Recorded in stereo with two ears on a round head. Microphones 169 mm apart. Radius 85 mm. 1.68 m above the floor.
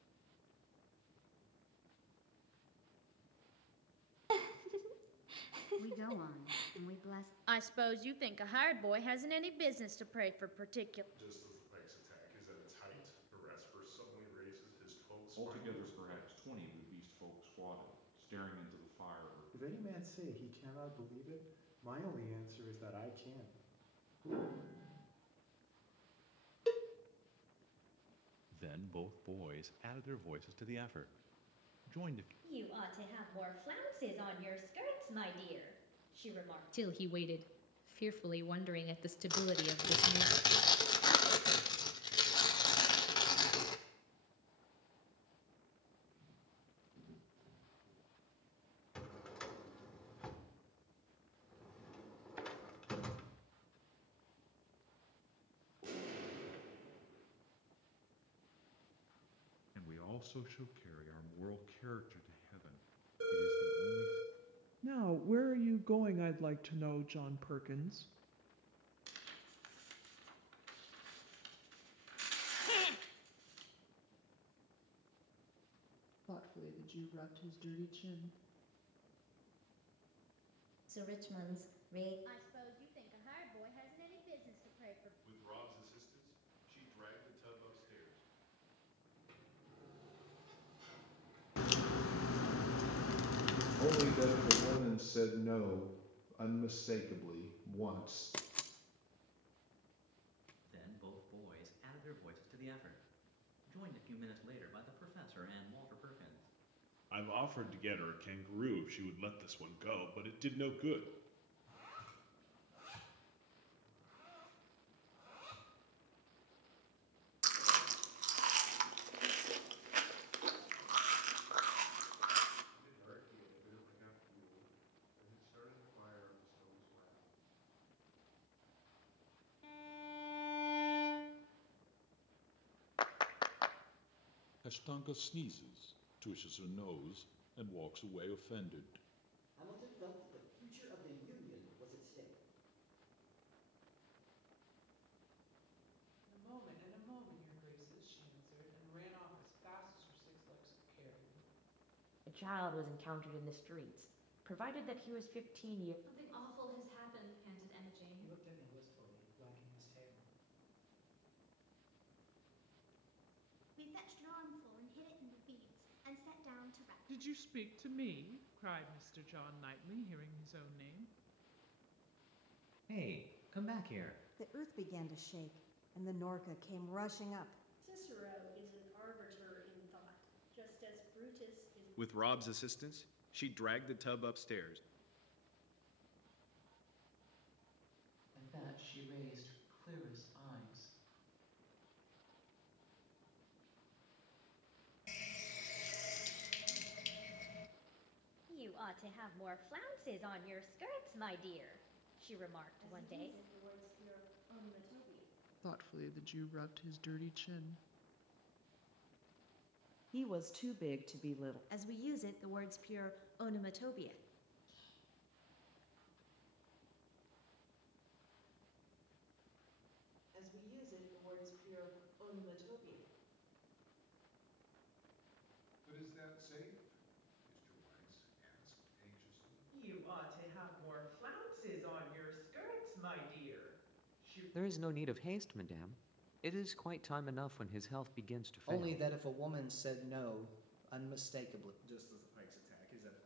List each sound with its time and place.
4.3 s a giggle: 25° right (ahead or behind), 0.9 m
5.8 s a woman speaking: 65° left (ahead or behind), 1.4 m
7.5 s a woman speaking: 55° right (ahead or behind), 0.6 m
11.1 s a man speaking: 75° right (ahead or behind), 6.5 m
15.4 s a man speaking: 75° right (ahead or behind), 2 m
19.5 s a man speaking: 15° right (ahead or behind), 3.5 m
24.2 s a piano: 30° right (ahead or behind), 7 m
26.7 s a cowbell: centre (ahead or behind), 0.8 m
28.5 s a man speaking: 40° right (ahead or behind), 0.6 m
32.4 s a woman speaking: 35° right (ahead or behind), 3 m
36.7 s a woman speaking: 45° left (ahead or behind), 0.8 m
39.3 s tearing paper: 25° left (ahead or behind), 0.9 m
46.1 s footsteps: 75° right (ahead or behind), 6 m; by 48.0 s 70° right (ahead or behind), 5 m
49.0 s a drawer: 5° left (ahead or behind), 1.4 m
52.4 s a thud: 10° right (ahead or behind), 1.7 m
55.8 s an explosion: 45° right (ahead or behind), 3.5 m
59.8 s a man speaking: 75° left (ahead or behind), 0.9 m
63.2 s a phone ringing: 80° right, 5 m
64.8 s a woman speaking: 45° right (ahead or behind), 0.5 m
69.1 s tearing paper: 70° right (ahead or behind), 2.5 m
72.7 s laughter: 25° left (ahead or behind), 0.6 m
76.3 s a woman speaking: 20° left (ahead or behind), 1.8 m
80.9 s a woman speaking: 50° right (ahead or behind), 3 m
82.2 s a woman speaking: 45° right (ahead or behind), 1.5 m
85.2 s a man speaking: 85° right, 8 m
89.0 s a sliding door: 25° right (ahead or behind), 3.5 m
91.6 s a crack: 80° left, 0.9 m
93.8 s a man speaking: 10° left (ahead or behind), 2.5 m
98.3 s a camera shutter: 10° left (ahead or behind), 0.9 m
100.6 s a man speaking: 65° right (ahead or behind), 3 m
107.1 s a man speaking: 45° right (ahead or behind), 1.3 m
111.7 s a zipper: 10° right (ahead or behind), 8.5 m
117.4 s chewing: 40° right (ahead or behind), 0.8 m
122.7 s a man speaking: 90° right, 9.5 m
129.6 s a violin: 30° left (ahead or behind), 2.5 m
133.0 s a clap: 25° left (ahead or behind), 0.5 m
134.6 s a man speaking: 30° left (ahead or behind), 0.9 m
139.6 s a man speaking: 45° right (ahead or behind), 5.5 m
146.3 s a woman speaking: 30° right (ahead or behind), 6.5 m
152.3 s a woman speaking: 5° right (ahead or behind), 1.5 m
156.1 s a woman speaking: 70° right (ahead or behind), 6.5 m
158.2 s a man speaking: 40° right (ahead or behind), 8.5 m
163.8 s a woman speaking: 75° right (ahead or behind), 3 m
167.1 s a woman speaking: 55° right (ahead or behind), 0.8 m
172.9 s a man speaking: 50° right (ahead or behind), 1.4 m
174.4 s a woman speaking: 15° left (ahead or behind), 1.0 m
177.8 s a woman speaking: 35° right (ahead or behind), 5 m
182.0 s a man speaking: 65° left (ahead or behind), 0.7 m
188.3 s a woman speaking: 15° right (ahead or behind), 9 m
195.1 s a running tap: 40° left (ahead or behind), 1.0 m
198.5 s a woman speaking: 5° right (ahead or behind), 1.6 m
202.8 s a woman speaking: 55° right (ahead or behind), 3 m
205.6 s a woman speaking: 70° left (ahead or behind), 0.7 m
210.1 s a woman speaking: 5° right (ahead or behind), 0.7 m
211.7 s a woman speaking: 55° left (ahead or behind), 1.1 m
214.7 s whispering: 20° left (ahead or behind), 4 m
220.3 s a woman speaking: 30° right (ahead or behind), 6 m
225.8 s a man speaking: 5° left (ahead or behind), 5 m
229.7 s a woman speaking: 65° right (ahead or behind), 7 m
234.5 s a man speaking: 5° left (ahead or behind), 0.6 m
238.7 s a man speaking: 25° right (ahead or behind), 1.7 m
241.8 s a man speaking: 65° right (ahead or behind), 2.5 m